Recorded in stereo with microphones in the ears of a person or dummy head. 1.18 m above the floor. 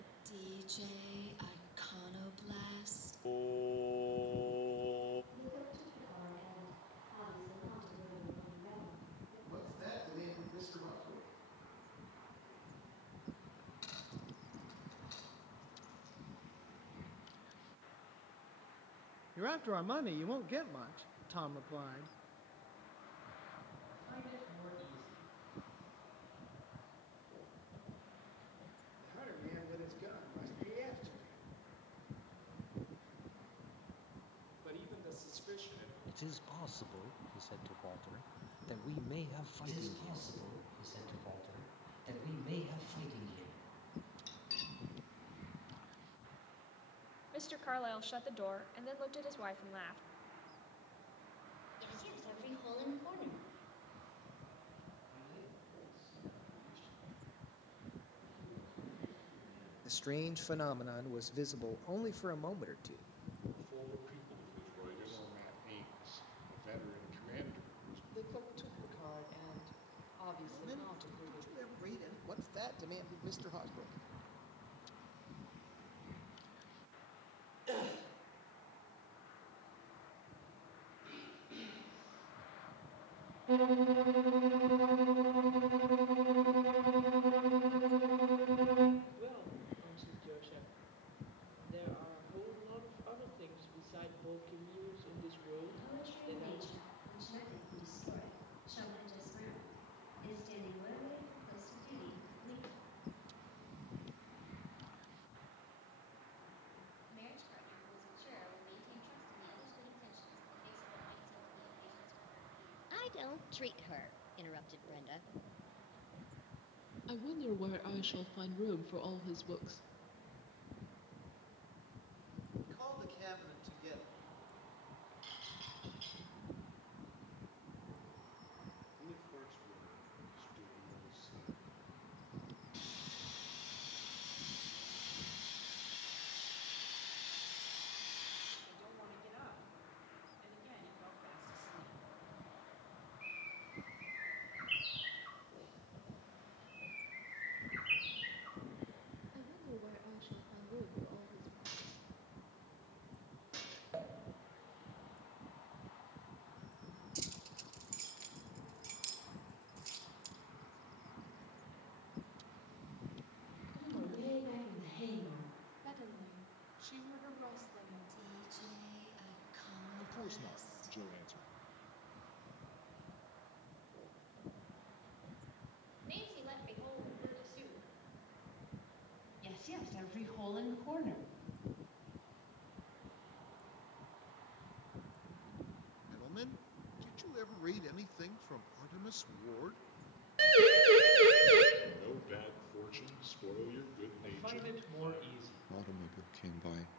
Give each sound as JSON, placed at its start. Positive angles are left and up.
{"t": 0.2, "sound": "a woman speaking", "side_deg": -35, "distance_m": 1.7}
{"t": 3.2, "sound": "singing", "side_deg": 35, "distance_m": 0.6}
{"t": 5.3, "sound": "a woman speaking", "side_deg": -45, "distance_m": 8.0}
{"t": 9.5, "sound": "a man speaking", "side_deg": -80, "distance_m": 8.0}
{"t": 13.6, "sound": "a dropped coin", "side_deg": 15, "distance_m": 4.5}
{"t": 19.4, "sound": "a man speaking", "side_deg": -10, "distance_m": 0.6}
{"t": 23.9, "sound": "a man speaking", "side_deg": -60, "distance_m": 7.5}
{"t": 29.0, "sound": "a man speaking", "side_deg": -55, "distance_m": 4.5}
{"t": 34.6, "sound": "a man speaking", "side_deg": -75, "distance_m": 3.0}
{"t": 36.1, "sound": "a man speaking", "side_deg": 25, "distance_m": 0.6}
{"t": 39.6, "sound": "a man speaking", "side_deg": -35, "distance_m": 8.0}
{"t": 44.3, "sound": "cutlery clinking", "side_deg": 50, "distance_m": 1.5}
{"t": 47.3, "sound": "a woman speaking", "side_deg": 0, "distance_m": 1.3}
{"t": 51.8, "sound": "a woman speaking", "side_deg": 60, "distance_m": 6.0}
{"t": 55.1, "sound": "a man speaking", "side_deg": -65, "distance_m": 8.5}
{"t": 59.9, "sound": "a man speaking", "side_deg": 15, "distance_m": 0.6}
{"t": 63.5, "sound": "a man speaking", "side_deg": -60, "distance_m": 4.5}
{"t": 65.0, "sound": "a man speaking", "side_deg": -60, "distance_m": 3.0}
{"t": 68.1, "sound": "a woman speaking", "side_deg": 30, "distance_m": 4.0}
{"t": 70.4, "sound": "a man speaking", "side_deg": -55, "distance_m": 1.8}
{"t": 72.3, "sound": "a man speaking", "side_deg": -25, "distance_m": 0.9}
{"t": 77.7, "sound": "a gasp", "side_deg": -40, "distance_m": 4.5}
{"t": 81.0, "sound": "throat clearing", "side_deg": -15, "distance_m": 7.5}
{"t": 83.5, "sound": "a violin", "side_deg": -70, "distance_m": 1.1}
{"t": 89.2, "sound": "a woman speaking", "side_deg": -40, "distance_m": 3.5}
{"t": 95.7, "sound": "a woman speaking", "side_deg": 60, "distance_m": 6.5}
{"t": 102.6, "sound": "a snare drum", "side_deg": 10, "distance_m": 3.0}
{"t": 107.1, "sound": "a woman speaking", "side_deg": 10, "distance_m": 7.0}
{"t": 112.9, "sound": "a woman speaking", "side_deg": 25, "distance_m": 0.8}
{"t": 117.1, "sound": "a woman speaking", "side_deg": 25, "distance_m": 0.8}
{"t": 122.6, "sound": "a man speaking", "side_deg": -85, "distance_m": 5.0}
{"t": 125.2, "sound": "dishes clattering", "side_deg": -40, "distance_m": 9.5}
{"t": 129.0, "sound": "a man speaking", "side_deg": -5, "distance_m": 3.0}
{"t": 132.7, "sound": "sawing", "side_deg": 30, "distance_m": 6.0}
{"t": 138.7, "sound": "a woman speaking", "side_deg": -80, "distance_m": 4.5}
{"t": 143.2, "sound": "a bird", "side_deg": -10, "distance_m": 9.5}
{"t": 149.3, "sound": "a woman speaking", "side_deg": -55, "distance_m": 1.6}
{"t": 151.7, "sound": "a rattle", "side_deg": -65, "distance_m": 3.5}
{"t": 153.9, "sound": "a pop", "side_deg": -20, "distance_m": 0.5}
{"t": 157.2, "sound": "keys jangling", "side_deg": -50, "distance_m": 1.9}
{"t": 163.5, "sound": "a woman speaking", "side_deg": 50, "distance_m": 5.5}
{"t": 165.8, "sound": "a woman speaking", "side_deg": -65, "distance_m": 3.5}
{"t": 168.1, "sound": "a woman speaking", "side_deg": -70, "distance_m": 8.5}
{"t": 170.0, "sound": "a man speaking", "side_deg": 25, "distance_m": 1.1}
{"t": 176.1, "sound": "a woman speaking", "side_deg": -50, "distance_m": 5.5}
{"t": 179.4, "sound": "a woman speaking", "side_deg": 0, "distance_m": 7.0}
{"t": 186.1, "sound": "a man speaking", "side_deg": 65, "distance_m": 0.6}
{"t": 190.4, "sound": "a siren", "side_deg": -75, "distance_m": 2.0}
{"t": 191.8, "sound": "a man speaking", "side_deg": 45, "distance_m": 3.0}
{"t": 194.2, "sound": "a man speaking", "side_deg": -45, "distance_m": 4.0}
{"t": 195.7, "sound": "a man speaking", "side_deg": 50, "distance_m": 1.1}